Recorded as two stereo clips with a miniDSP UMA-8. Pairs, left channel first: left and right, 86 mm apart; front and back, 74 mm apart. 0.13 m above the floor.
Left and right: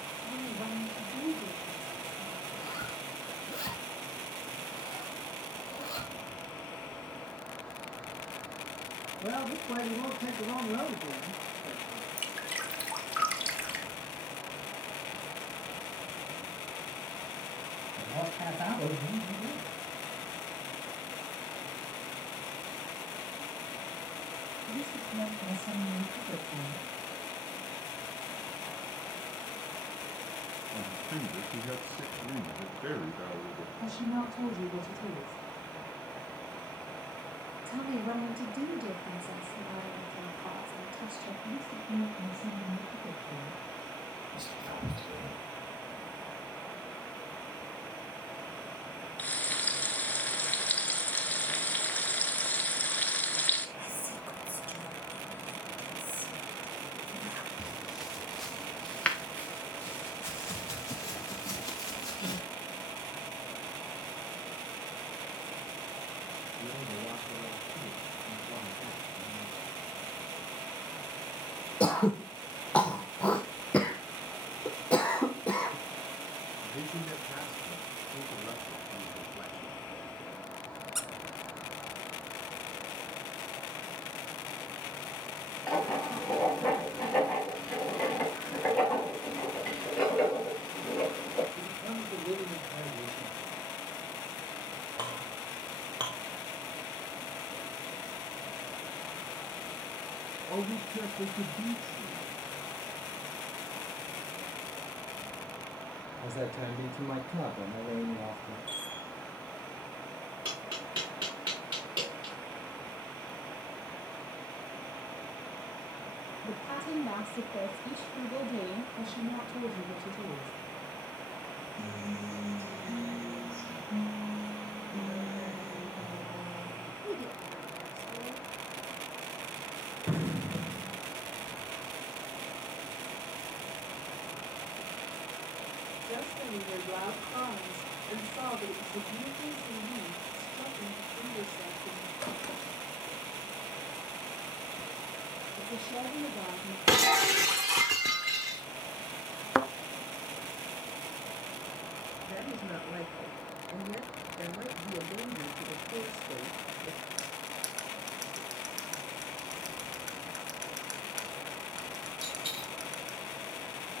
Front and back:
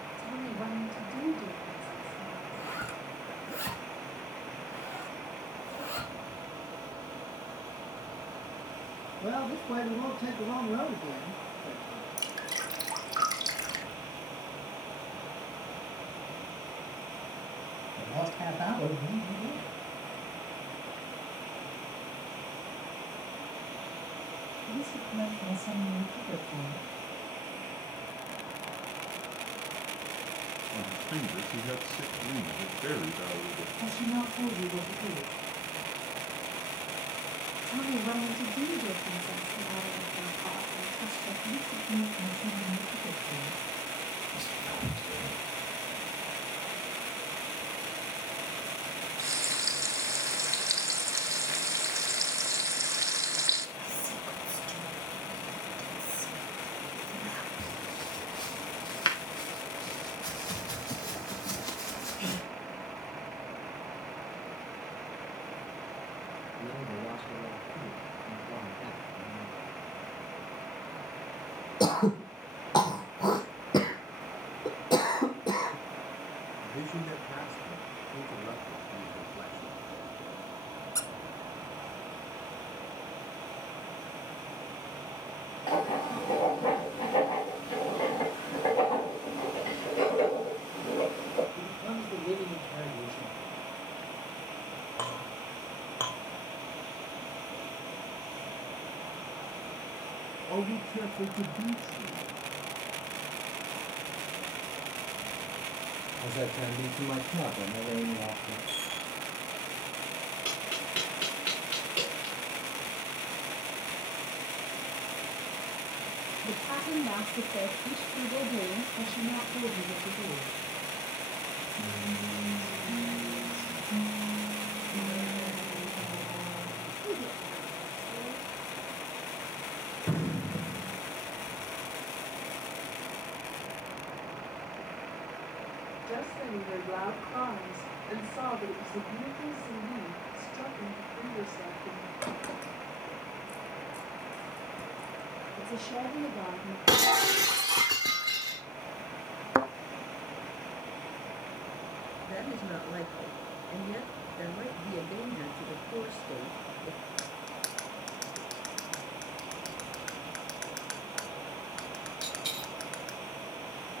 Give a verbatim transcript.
Well, this way we won't take the wrong road again. The last half hour, mm-hmm. This is not necessarily difficult. On his fingers, he had six rings of very valuable. Has she not told you what to do? Tell me what I'm to do, dear princess, said Oliver with her heart and touched her beautifully and something difficult. Are we careful to beat you? How's that time beat to my cup? I'm not very often. The pattern lasted for a few full days, but she not told you what to do. Just then we heard loud cries and saw that it was the beautiful Celine struggling to free herself from the cup. It's a shed in the garden. That is not likely, and yet there might be a danger to the poor state if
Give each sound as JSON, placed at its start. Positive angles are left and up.
{"t": 0.2, "sound": "a woman speaking", "azimuth_deg": -105, "distance_m": 6.5}
{"t": 2.5, "sound": "a zipper", "azimuth_deg": 50, "distance_m": 2.0}
{"t": 9.2, "sound": "a man speaking", "azimuth_deg": 25, "distance_m": 3.5}
{"t": 12.2, "sound": "dripping", "azimuth_deg": -155, "distance_m": 1.2}
{"t": 18.0, "sound": "a man speaking", "azimuth_deg": -135, "distance_m": 3.0}
{"t": 24.7, "sound": "a woman speaking", "azimuth_deg": -100, "distance_m": 7.5}
{"t": 30.7, "sound": "a man speaking", "azimuth_deg": -55, "distance_m": 1.1}
{"t": 33.8, "sound": "a woman speaking", "azimuth_deg": -125, "distance_m": 6.5}
{"t": 37.6, "sound": "a woman speaking", "azimuth_deg": -95, "distance_m": 6.5}
{"t": 41.4, "sound": "a woman speaking", "azimuth_deg": -100, "distance_m": 3.0}
{"t": 44.3, "sound": "whispering", "azimuth_deg": -90, "distance_m": 3.5}
{"t": 49.2, "sound": "frying", "azimuth_deg": 155, "distance_m": 0.7}
{"t": 53.8, "sound": "whispering", "azimuth_deg": -55, "distance_m": 1.7}
{"t": 57.6, "sound": "footsteps", "azimuth_deg": -15, "distance_m": 2.5}
{"t": 62.2, "sound": "a gasp", "azimuth_deg": 65, "distance_m": 0.9}
{"t": 66.6, "sound": "a man speaking", "azimuth_deg": -85, "distance_m": 3.5}
{"t": 71.8, "sound": "throat clearing", "azimuth_deg": 15, "distance_m": 1.6}
{"t": 76.6, "sound": "a man speaking", "azimuth_deg": 5, "distance_m": 1.5}
{"t": 81.0, "sound": "a squeak", "azimuth_deg": -5, "distance_m": 0.6}
{"t": 85.7, "sound": "writing", "azimuth_deg": 10, "distance_m": 4.0}
{"t": 91.6, "sound": "a man speaking", "azimuth_deg": -80, "distance_m": 5.5}
{"t": 95.0, "sound": "a clink", "azimuth_deg": -55, "distance_m": 2.0}
{"t": 100.5, "sound": "a man speaking", "azimuth_deg": 10, "distance_m": 2.5}
{"t": 106.2, "sound": "a man speaking", "azimuth_deg": -40, "distance_m": 2.5}
{"t": 108.7, "sound": "a chime", "azimuth_deg": -90, "distance_m": 3.0}
{"t": 110.5, "sound": "tapping", "azimuth_deg": -115, "distance_m": 7.0}
{"t": 116.4, "sound": "a woman speaking", "azimuth_deg": 25, "distance_m": 3.5}
{"t": 119.0, "sound": "a woman speaking", "azimuth_deg": -90, "distance_m": 4.5}
{"t": 121.8, "sound": "a guitar", "azimuth_deg": -50, "distance_m": 2.0}
{"t": 127.0, "sound": "a woman speaking", "azimuth_deg": -140, "distance_m": 1.6}
{"t": 130.1, "sound": "an explosion", "azimuth_deg": -40, "distance_m": 0.8}
{"t": 136.1, "sound": "a woman speaking", "azimuth_deg": -110, "distance_m": 6.5}
{"t": 142.2, "sound": "a crack", "azimuth_deg": 45, "distance_m": 2.5}
{"t": 145.6, "sound": "a woman speaking", "azimuth_deg": -85, "distance_m": 3.0}
{"t": 146.9, "sound": "breaking glass", "azimuth_deg": -140, "distance_m": 1.5}
{"t": 149.6, "sound": "a thud", "azimuth_deg": 175, "distance_m": 0.7}
{"t": 152.3, "sound": "a woman speaking", "azimuth_deg": -50, "distance_m": 1.8}
{"t": 157.2, "sound": "cutlery clinking", "azimuth_deg": -75, "distance_m": 1.0}
{"t": 162.2, "sound": "a dropped coin", "azimuth_deg": -100, "distance_m": 6.0}